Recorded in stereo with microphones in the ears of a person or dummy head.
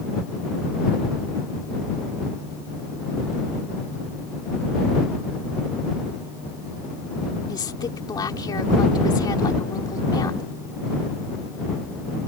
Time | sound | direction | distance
7.5 | a woman speaking | 25° left (ahead or behind) | ?